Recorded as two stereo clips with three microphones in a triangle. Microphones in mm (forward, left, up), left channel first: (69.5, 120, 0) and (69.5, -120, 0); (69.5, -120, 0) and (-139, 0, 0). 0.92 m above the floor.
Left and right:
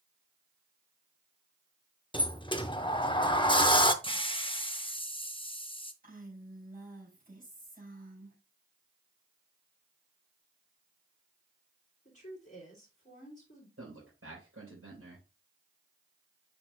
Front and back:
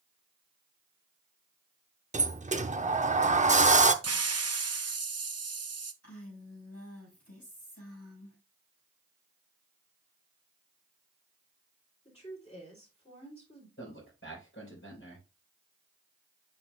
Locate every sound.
2.1 s a sliding door: 140° left, 0.6 m
4.0 s a hiss: 155° left, 0.6 m
6.0 s a woman speaking: 35° right, 5.5 m
12.1 s a woman speaking: 35° left, 3 m
13.8 s a man speaking: 65° right, 4 m